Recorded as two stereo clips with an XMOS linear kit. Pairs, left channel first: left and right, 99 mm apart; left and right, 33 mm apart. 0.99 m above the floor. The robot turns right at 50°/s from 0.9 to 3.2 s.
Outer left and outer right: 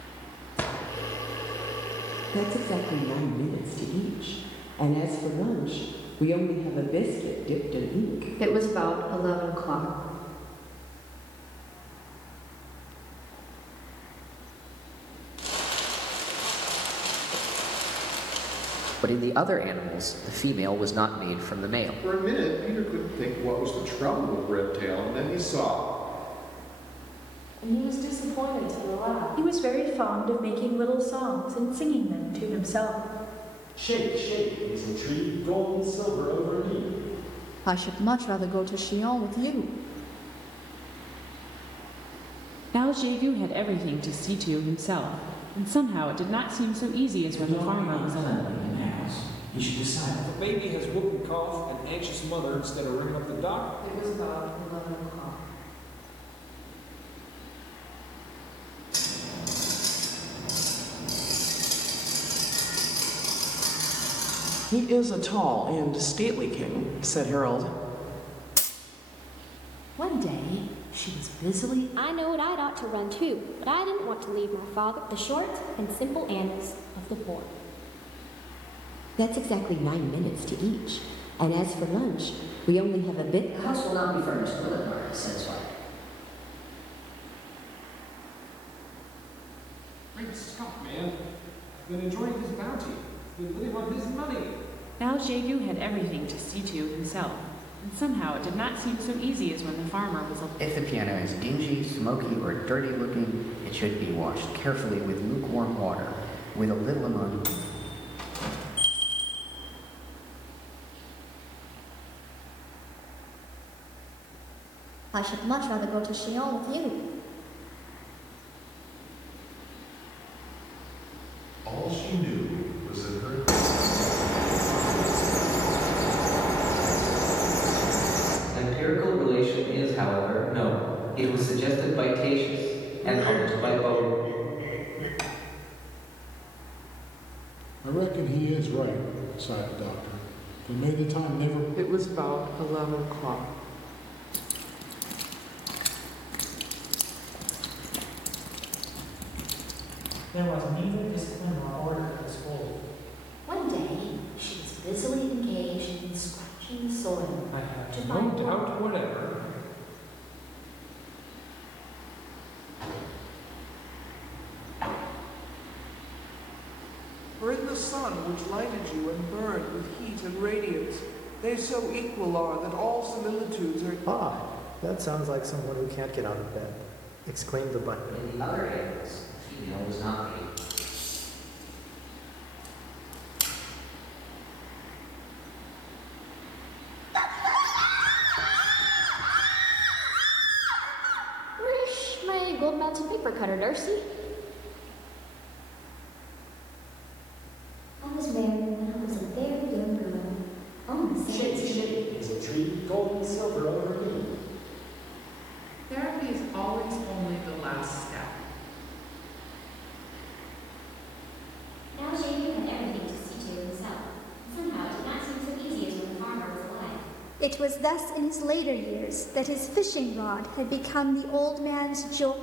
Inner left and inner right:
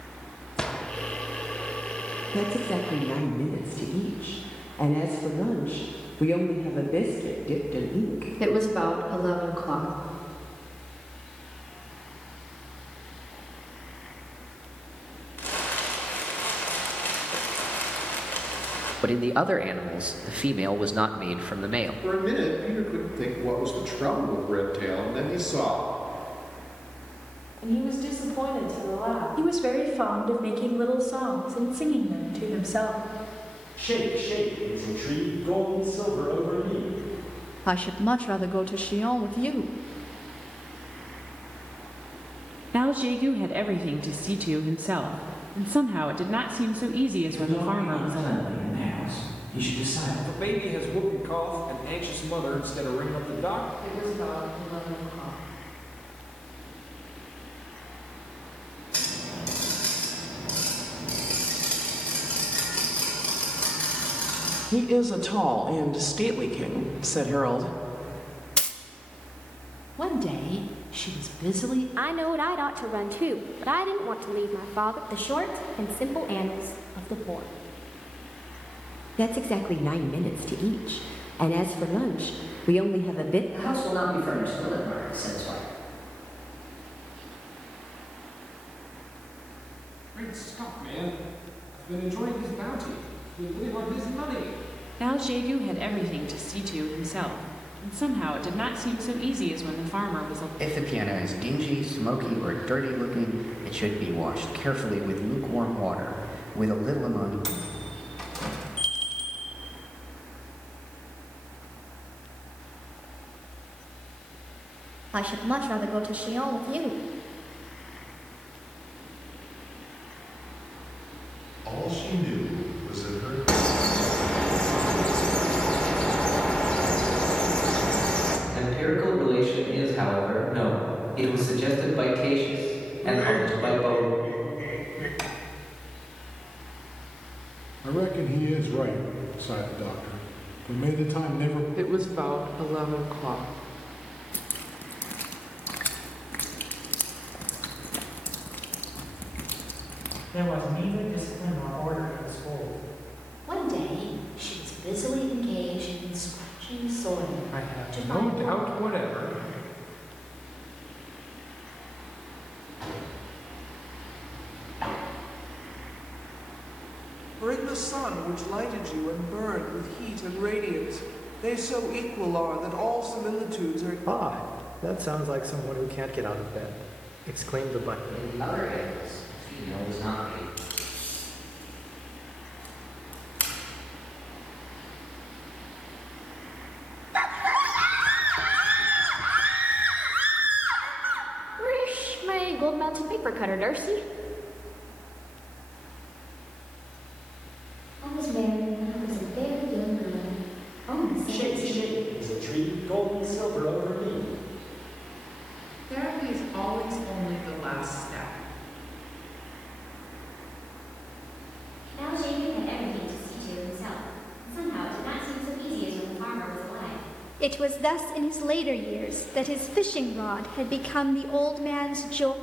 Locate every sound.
0.6 s a gunshot: 20° left (ahead or behind), 0.7 m
2.3 s a woman speaking: 25° left, 0.9 m; by 8.3 s 65° left, 0.9 m
8.4 s a woman speaking: 10° left (ahead or behind), 1.8 m
15.4 s crumpling: 75° left (ahead or behind), 1.4 m
19.0 s a man speaking: 35° right (ahead or behind), 0.6 m
22.0 s a man speaking: 10° right (ahead or behind), 2.5 m
27.6 s a woman speaking: 35° left (ahead or behind), 2.5 m
29.4 s a woman speaking: 10° right (ahead or behind), 1.6 m
33.8 s a man speaking: 55° left (ahead or behind), 4.5 m
37.7 s a woman speaking: 40° left (ahead or behind), 0.5 m
42.7 s a woman speaking: 40° right (ahead or behind), 0.5 m
47.3 s a man speaking: 70° left (ahead or behind), 5 m
50.2 s a man speaking: 70° left (ahead or behind), 1.5 m
53.8 s a woman speaking: 55° left (ahead or behind), 4 m
58.9 s a clink: 40° left (ahead or behind), 2 m
64.7 s a woman speaking: 5° left (ahead or behind), 1.0 m
68.6 s a dropped coin: 30° left (ahead or behind), 0.5 m
70.0 s a woman speaking: 25° left (ahead or behind), 0.9 m
72.0 s a woman speaking: 70° right (ahead or behind), 0.6 m
75.1 s a woman speaking: 65° left (ahead or behind), 0.9 m
79.2 s a woman speaking: 50° left (ahead or behind), 0.6 m
83.5 s a man speaking: 50° left (ahead or behind), 3.5 m
90.2 s a man speaking: 5° right (ahead or behind), 2 m
95.0 s a woman speaking: 15° right (ahead or behind), 1.0 m
100.6 s a man speaking: 15° right (ahead or behind), 1.4 m
107.5 s a microwave: 10° left (ahead or behind), 1.3 m
108.8 s a bell: 15° left (ahead or behind), 1.3 m
115.1 s a woman speaking: 45° right (ahead or behind), 0.9 m
121.7 s a man speaking: 10° left (ahead or behind), 3.5 m
123.5 s a bird: 30° left (ahead or behind), 1.1 m
128.5 s a man speaking: 10° left (ahead or behind), 4.5 m
133.0 s laughter: 70° left (ahead or behind), 2 m
135.2 s tapping: 5° left (ahead or behind), 1.2 m
137.8 s a man speaking: 70° left (ahead or behind), 1.4 m
141.8 s a woman speaking: 30° right (ahead or behind), 1.0 m
144.3 s dripping: 70° left (ahead or behind), 0.6 m
150.3 s a man speaking: 70° left (ahead or behind), 3 m
153.5 s a woman speaking: 15° left (ahead or behind), 3 m
157.5 s a man speaking: 75° left (ahead or behind), 1.7 m
162.8 s a drawer: 5° left (ahead or behind), 3.5 m
167.4 s a woman speaking: 15° right (ahead or behind), 1.3 m
174.1 s a man speaking: 40° right (ahead or behind), 0.8 m
178.1 s a man speaking: 10° left (ahead or behind), 4.5 m
180.6 s tape being pulled: 55° left (ahead or behind), 1.4 m
187.2 s a scream: 45° right (ahead or behind), 0.6 m
191.6 s a woman speaking: 45° right (ahead or behind), 0.8 m
198.0 s a woman speaking: 30° left (ahead or behind), 4 m
201.3 s a man speaking: 30° left (ahead or behind), 3 m
205.9 s a woman speaking: centre (ahead or behind), 3 m
212.0 s a woman speaking: 60° left (ahead or behind), 5 m
217.4 s a woman speaking: 35° left (ahead or behind), 0.6 m